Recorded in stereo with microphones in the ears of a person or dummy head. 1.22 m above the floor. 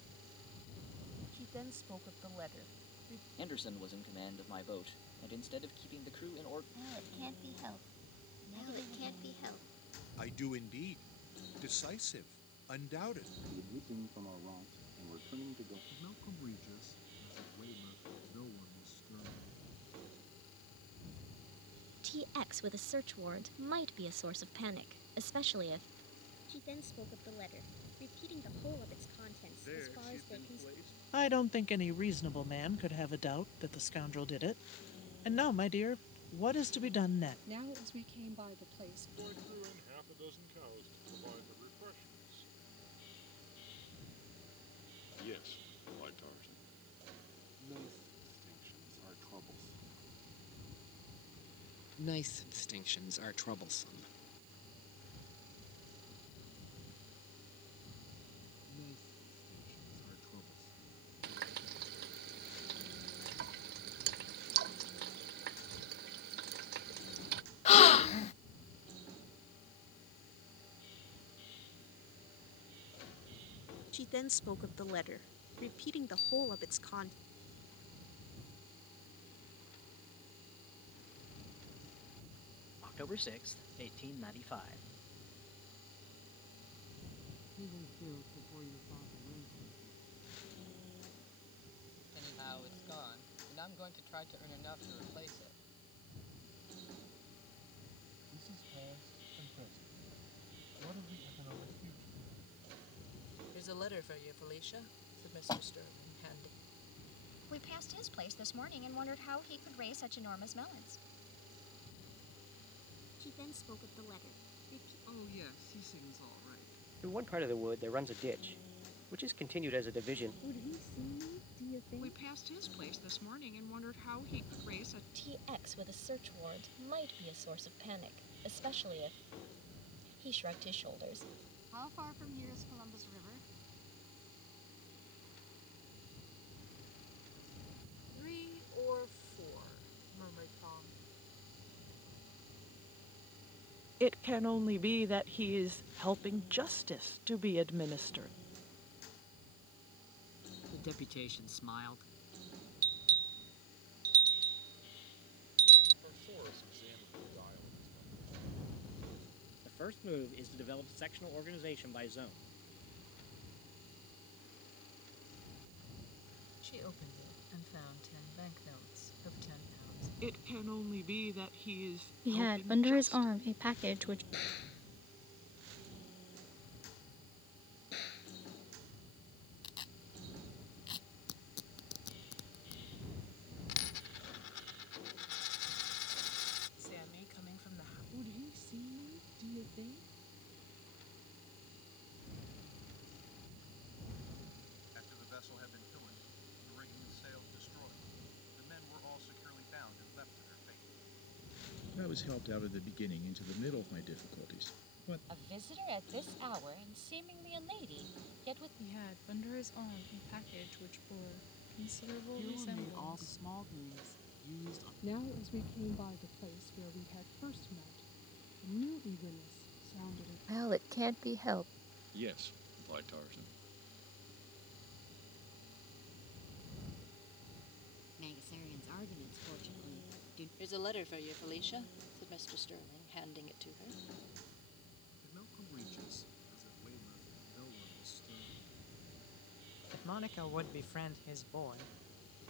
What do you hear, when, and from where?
1.3 s a woman speaking: 10° right (ahead or behind)
3.4 s a man speaking: 25° left (ahead or behind)
6.7 s a woman speaking: 10° right (ahead or behind)
8.5 s a woman speaking: 80° left
10.2 s a man speaking: 55° left (ahead or behind)
13.5 s a man speaking: 30° right (ahead or behind)
15.9 s a man speaking: 70° left (ahead or behind)
22.0 s a woman speaking: 65° right (ahead or behind)
26.5 s a woman speaking: 40° left (ahead or behind)
29.6 s a man speaking: 75° left (ahead or behind)
31.1 s a woman speaking: 40° left (ahead or behind)
37.5 s a woman speaking: 30° right (ahead or behind)
39.2 s a man speaking: 40° right (ahead or behind)
45.2 s a man speaking: 50° left (ahead or behind)
47.6 s a man speaking: 10° right (ahead or behind)
52.0 s a man speaking: 40° left (ahead or behind)
58.7 s a man speaking: 50° left (ahead or behind)
61.2 s a running tap: 50° right (ahead or behind)
67.7 s a gasp: 35° left (ahead or behind)
73.9 s a woman speaking: 60° left (ahead or behind)
76.1 s a bicycle bell: 30° left (ahead or behind)
82.8 s a man speaking: 5° left (ahead or behind)
87.6 s a man speaking: 20° left (ahead or behind)
92.1 s a man speaking: 20° left (ahead or behind)
98.3 s a man speaking: 30° right (ahead or behind)
103.5 s a woman speaking: 75° left (ahead or behind)
105.5 s a door slam: 20° left (ahead or behind)
107.5 s a woman speaking: 85° left
113.2 s a woman speaking: 20° left (ahead or behind)
115.1 s a woman speaking: 70° left (ahead or behind)
117.0 s a man speaking: 10° right (ahead or behind)
120.4 s a woman speaking: 45° left (ahead or behind)
122.0 s a woman speaking: 60° left (ahead or behind)
125.2 s a woman speaking: 35° right (ahead or behind)
131.7 s a woman speaking: 10° right (ahead or behind)
138.1 s a woman speaking: 85° left
144.0 s a woman speaking: 15° right (ahead or behind)
150.7 s a man speaking: 75° left (ahead or behind)
152.8 s a bell: 45° right (ahead or behind)
156.0 s a man speaking: 45° right (ahead or behind)
159.7 s a man speaking: 40° left (ahead or behind)
166.6 s a woman speaking: 75° left (ahead or behind)
170.2 s a woman speaking: 5° right (ahead or behind)
172.2 s a woman speaking: 5° right (ahead or behind)
174.3 s a gunshot: 55° left (ahead or behind)
179.6 s tearing paper: 30° left (ahead or behind)
181.3 s tearing paper: 60° left (ahead or behind)
183.7 s a dropped coin: 70° left (ahead or behind)
186.8 s a woman speaking: 65° left (ahead or behind)
188.1 s a woman speaking: 25° right (ahead or behind)
194.9 s a man speaking: 85° left
201.9 s a man speaking: 80° left
205.3 s a woman speaking: 25° right (ahead or behind)
208.8 s a woman speaking: 45° left (ahead or behind)
212.4 s a woman speaking: 20° left (ahead or behind)
215.0 s a woman speaking: 30° left (ahead or behind)
220.5 s a woman speaking: 20° right (ahead or behind)
222.1 s a man speaking: 50° right (ahead or behind)
228.2 s a woman speaking: 40° left (ahead or behind)
230.6 s a woman speaking: 35° left (ahead or behind)
235.2 s a man speaking: 55° left (ahead or behind)
239.9 s a man speaking: 85° left